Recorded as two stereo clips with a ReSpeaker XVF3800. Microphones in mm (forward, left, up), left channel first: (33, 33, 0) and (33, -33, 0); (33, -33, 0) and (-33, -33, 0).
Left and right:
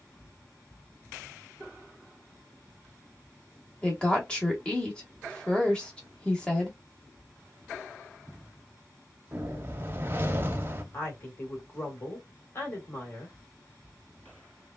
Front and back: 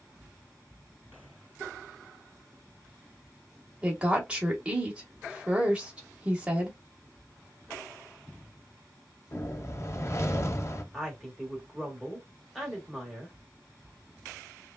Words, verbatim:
"It got to eat first," he said. I think they would grumble and admire.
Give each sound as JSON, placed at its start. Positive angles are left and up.
{"t": 3.8, "sound": "a woman speaking", "azimuth_deg": 140, "distance_m": 1.0}
{"t": 9.3, "sound": "a whoosh", "azimuth_deg": -40, "distance_m": 0.5}
{"t": 10.9, "sound": "a woman speaking", "azimuth_deg": 95, "distance_m": 1.4}